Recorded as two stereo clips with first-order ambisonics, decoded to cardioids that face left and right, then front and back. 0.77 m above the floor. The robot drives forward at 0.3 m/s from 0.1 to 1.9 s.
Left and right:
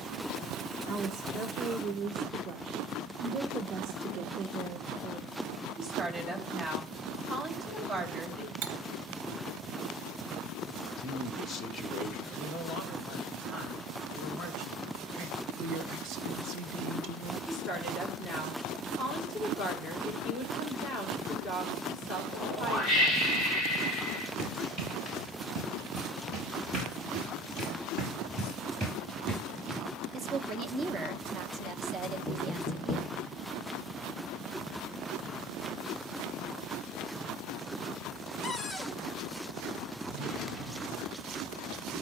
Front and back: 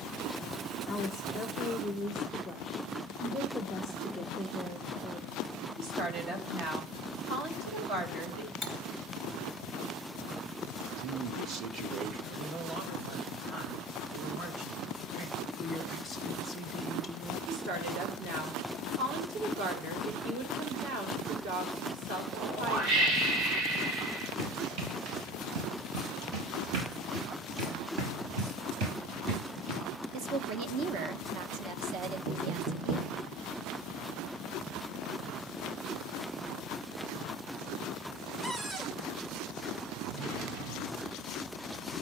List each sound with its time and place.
0.9 s a woman speaking: 70° right, 1.2 m; by 5.4 s 95° right, 1.2 m
5.8 s a woman speaking: 150° right, 3.5 m
8.6 s cutlery clinking: 105° right, 1.2 m
11.0 s a man speaking: 150° left, 1.2 m
12.3 s a man speaking: 160° right, 4 m
15.6 s a woman speaking: 90° right, 1.3 m
17.5 s a woman speaking: straight behind, 3 m
22.3 s a whoosh: straight behind, 4 m
24.4 s running footsteps: 175° right, 6 m; by 29.8 s 160° right, 9.5 m
30.1 s a woman speaking: 150° right, 0.9 m
32.0 s knocking: 160° left, 1.2 m
38.4 s a cupboard door: 155° left, 0.9 m
40.0 s a drawer: 170° right, 1.5 m